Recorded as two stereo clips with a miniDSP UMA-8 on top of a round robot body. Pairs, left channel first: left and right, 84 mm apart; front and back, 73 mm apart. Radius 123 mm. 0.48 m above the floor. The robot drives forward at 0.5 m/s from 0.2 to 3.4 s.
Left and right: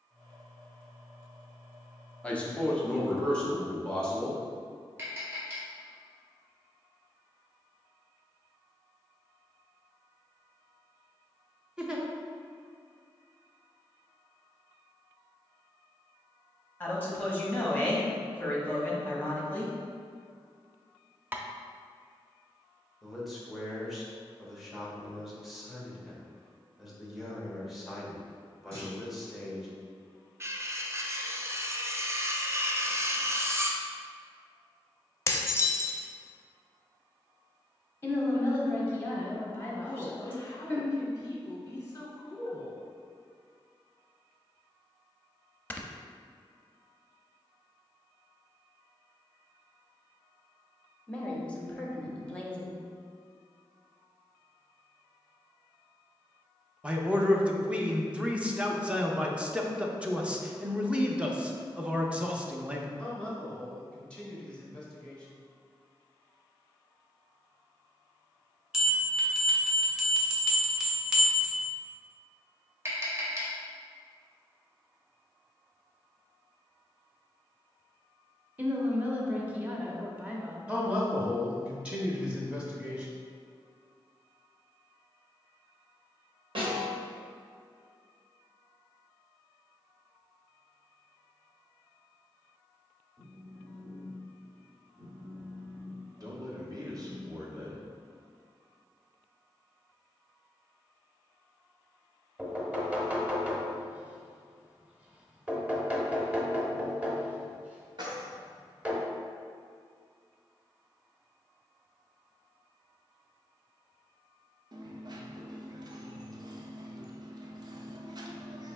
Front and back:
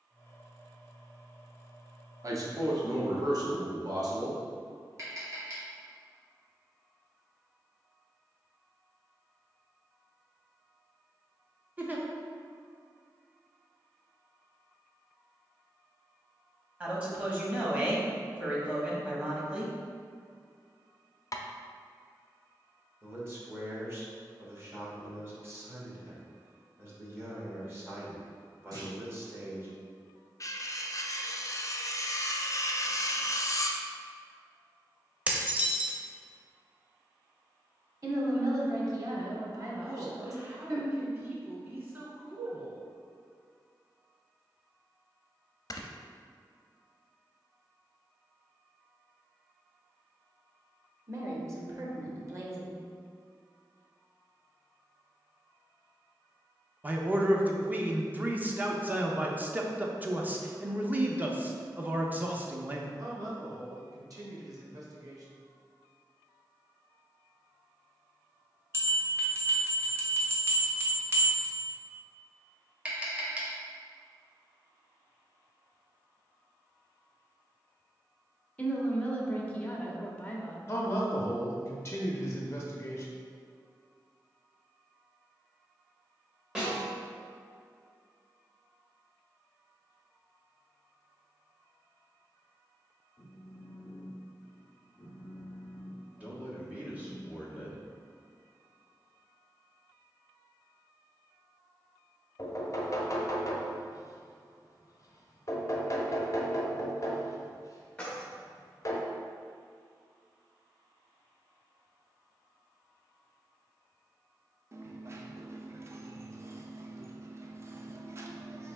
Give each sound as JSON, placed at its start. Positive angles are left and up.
{"t": 2.2, "sound": "a man speaking", "azimuth_deg": 160, "distance_m": 1.0}
{"t": 5.0, "sound": "tapping", "azimuth_deg": -150, "distance_m": 2.0}
{"t": 11.8, "sound": "a giggle", "azimuth_deg": -155, "distance_m": 0.8}
{"t": 16.8, "sound": "a man speaking", "azimuth_deg": 135, "distance_m": 1.2}
{"t": 21.3, "sound": "tapping", "azimuth_deg": -25, "distance_m": 0.6}
{"t": 23.0, "sound": "a man speaking", "azimuth_deg": -175, "distance_m": 1.5}
{"t": 28.7, "sound": "a clunk", "azimuth_deg": -145, "distance_m": 1.8}
{"t": 30.4, "sound": "cutlery clinking", "azimuth_deg": -35, "distance_m": 0.6}
{"t": 35.3, "sound": "dishes clattering", "azimuth_deg": 120, "distance_m": 0.7}
{"t": 38.0, "sound": "a woman speaking", "azimuth_deg": 150, "distance_m": 1.3}
{"t": 39.8, "sound": "a woman speaking", "azimuth_deg": 135, "distance_m": 1.5}
{"t": 45.7, "sound": "snoring", "azimuth_deg": 20, "distance_m": 0.5}
{"t": 51.1, "sound": "a woman speaking", "azimuth_deg": 160, "distance_m": 1.1}
{"t": 56.8, "sound": "a man speaking", "azimuth_deg": -150, "distance_m": 0.7}
{"t": 63.0, "sound": "a man speaking", "azimuth_deg": 165, "distance_m": 1.5}
{"t": 68.7, "sound": "a bell", "azimuth_deg": -165, "distance_m": 1.3}
{"t": 72.8, "sound": "tapping", "azimuth_deg": -120, "distance_m": 1.4}
{"t": 78.6, "sound": "a woman speaking", "azimuth_deg": -50, "distance_m": 1.0}
{"t": 80.7, "sound": "a man speaking", "azimuth_deg": -25, "distance_m": 0.8}
{"t": 86.5, "sound": "a snare drum", "azimuth_deg": -100, "distance_m": 1.6}
{"t": 93.2, "sound": "a phone buzzing", "azimuth_deg": -50, "distance_m": 0.7}
{"t": 96.2, "sound": "a man speaking", "azimuth_deg": -115, "distance_m": 1.5}
{"t": 102.4, "sound": "knocking", "azimuth_deg": -20, "distance_m": 1.0}
{"t": 108.0, "sound": "keys jangling", "azimuth_deg": -75, "distance_m": 1.0}
{"t": 114.7, "sound": "a dropped coin", "azimuth_deg": -125, "distance_m": 0.5}